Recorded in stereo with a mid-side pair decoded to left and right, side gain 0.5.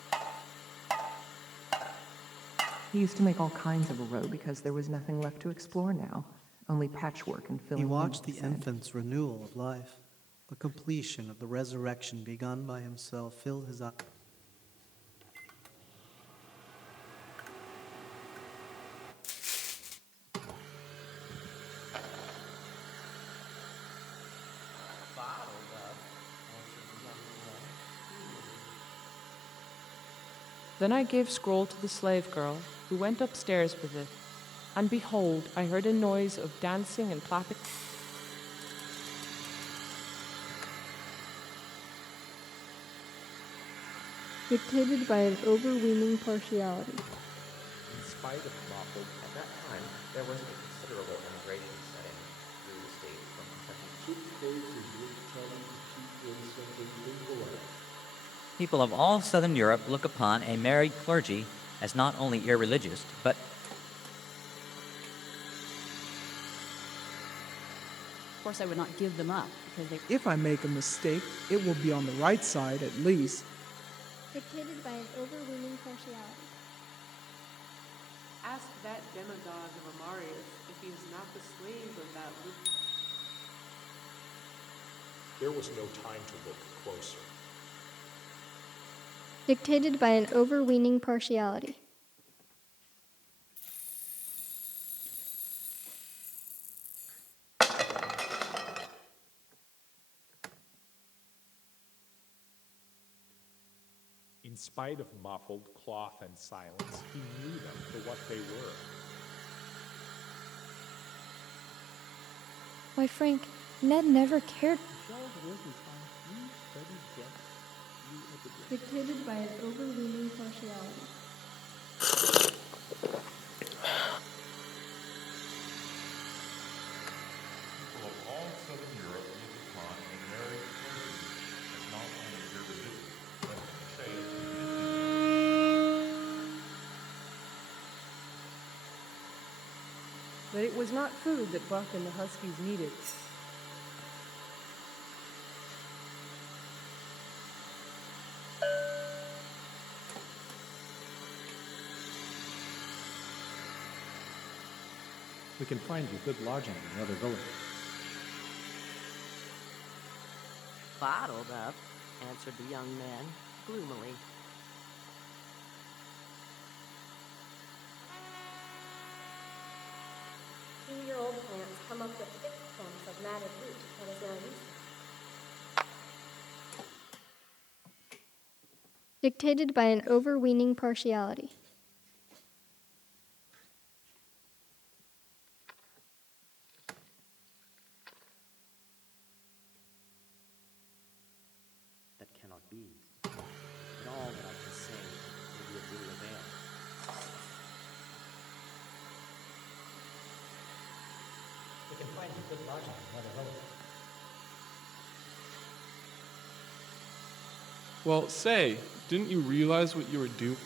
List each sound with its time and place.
0.1 s tapping: 20° right, 5 m
2.9 s a woman speaking: 15° right, 1.7 m
7.8 s a man speaking: 30° right, 1.4 m
14.0 s a microwave: 30° right, 4 m
19.2 s an explosion: 55° left, 1.0 m
21.9 s a dropped coin: 45° right, 4 m
25.2 s a woman speaking: 20° left, 8.5 m
30.8 s a woman speaking: 15° left, 1.2 m
37.6 s frying: 10° right, 6.5 m
44.5 s a woman speaking: 10° left, 0.9 m
47.9 s a man speaking: 65° left, 1.6 m
49.2 s a man speaking: 55° left, 6.5 m
54.0 s a man speaking: 70° right, 6.5 m
58.6 s a man speaking: 35° left, 1.1 m
68.5 s a woman speaking: 65° left, 1.5 m
70.1 s a woman speaking: 20° right, 1.0 m
74.3 s a woman speaking: 30° left, 2.5 m
78.4 s a woman speaking: 20° right, 6 m
82.7 s a bicycle bell: 40° left, 3.5 m
85.4 s a man speaking: 40° left, 6 m
89.5 s a woman speaking: straight ahead, 0.7 m
93.6 s keys jangling: 45° left, 2 m
97.6 s breaking glass: straight ahead, 4.5 m
104.4 s a man speaking: 60° left, 1.0 m
113.0 s a woman speaking: 65° right, 0.6 m
114.9 s a man speaking: 40° left, 2 m
118.7 s a woman speaking: 35° right, 4 m
122.0 s a gasp: 50° left, 0.9 m
127.8 s a man speaking: 35° right, 9.5 m
134.1 s a violin: 65° right, 4 m
140.5 s a woman speaking: 15° right, 1.7 m
143.0 s cutlery clinking: 45° right, 8 m
148.6 s a bell: 5° left, 1.8 m
155.6 s a man speaking: 40° left, 2 m
161.0 s a woman speaking: 65° left, 0.8 m
168.0 s a trumpet: 5° left, 4 m
170.9 s a woman speaking: 15° left, 7 m
175.8 s a clap: 30° right, 1.1 m
179.2 s a woman speaking: 35° left, 0.5 m
185.5 s keys jangling: 5° left, 4.5 m
192.2 s a man speaking: 10° right, 3.5 m
197.0 s a drawer: 65° right, 5 m
201.9 s a man speaking: 70° left, 7 m
208.1 s a man speaking: 30° right, 1.3 m